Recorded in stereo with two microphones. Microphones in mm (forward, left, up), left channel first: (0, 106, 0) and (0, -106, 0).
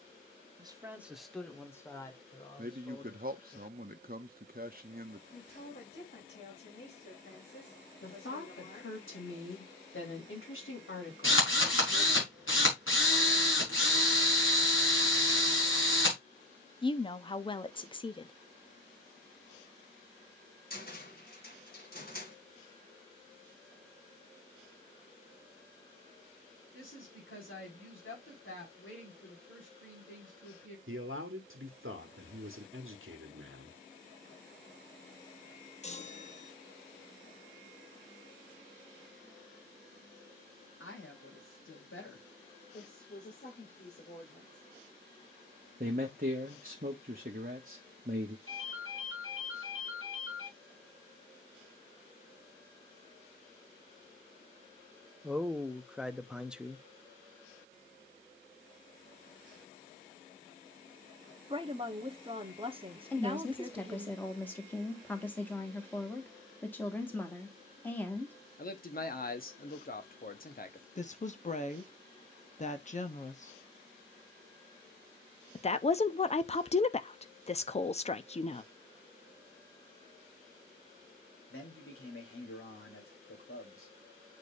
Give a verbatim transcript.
Miss Frances stood at one side with all Maybe you could help some when it comes to cashing in the... You told a different tale to me, Sir Francis. The thought occurred to me that an interesting article... You know how well it succeeded. This is because I had used up the fat waiting for the first green things to appear. He allowed it to be thought that he was an educated man. I have what is still better. This was a second piece of ordnance. They met there, smoked their cigarettes, made... Oh, cried the pine tree. Bright among withdrawn blessings. And here's Missus Tucker, said old Mister King, pompously drawing her forward, the children's mother, and... I lifted my eyes and looked off towards Saint Agatha. This was brave, that generous. But that wasn't what I popped in about, this coal strike, you know. Then he became a hanger-on at the clubs.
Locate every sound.
0.6 s a man speaking: 20° right (ahead or behind), 1.1 m; by 3.6 s 30° left (ahead or behind), 3 m
2.6 s a man speaking: 45° right (ahead or behind), 0.7 m
5.3 s a woman speaking: 60° left (ahead or behind), 6 m
8.0 s a woman speaking: 70° left (ahead or behind), 3.5 m
11.2 s a drill: 70° left (ahead or behind), 5 m
16.8 s a woman speaking: 25° left (ahead or behind), 0.7 m
20.7 s a cupboard door: 45° left (ahead or behind), 2 m
26.7 s a woman speaking: 70° left (ahead or behind), 4 m
30.9 s a man speaking: 65° right (ahead or behind), 1.2 m
35.8 s a chime: 30° left (ahead or behind), 1.2 m
40.8 s a woman speaking: 80° left, 5 m
42.7 s a woman speaking: 50° left (ahead or behind), 2.5 m
45.8 s a man speaking: 40° right (ahead or behind), 0.9 m
48.5 s a ringtone: 80° left, 6 m
55.2 s a man speaking: 5° right (ahead or behind), 0.6 m
61.5 s a woman speaking: 25° right (ahead or behind), 1.2 m
63.1 s a woman speaking: 10° left (ahead or behind), 1.7 m
68.6 s a man speaking: 45° left (ahead or behind), 1.2 m
71.0 s a woman speaking: 35° left (ahead or behind), 1.0 m
75.5 s a woman speaking: 30° left (ahead or behind), 0.6 m
81.5 s a man speaking: 75° left (ahead or behind), 3 m